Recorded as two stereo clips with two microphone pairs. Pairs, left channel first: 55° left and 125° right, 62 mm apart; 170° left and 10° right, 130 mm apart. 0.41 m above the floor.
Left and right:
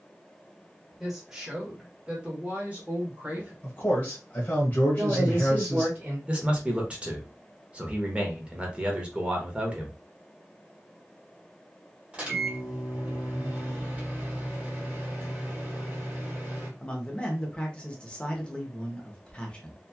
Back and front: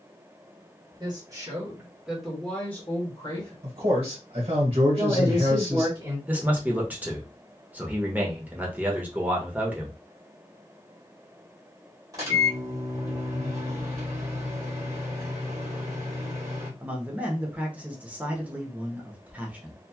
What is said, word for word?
This showed that the wise old craven. Of course, I found George's Still, it and is his Harris's... work, and This must be looked to. So he remained and let the others go on without him. Among the men, the practice is decidedly one of passion.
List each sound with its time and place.
1.0 s a woman speaking: 35° right, 1.5 m; by 3.5 s 170° right, 1.4 m
3.6 s a man speaking: 5° left, 1.3 m
5.0 s a man speaking: 65° right, 1.4 m
6.3 s a man speaking: 70° right, 0.9 m
12.1 s a microwave: 60° right, 1.5 m
16.8 s a man speaking: 40° left, 0.8 m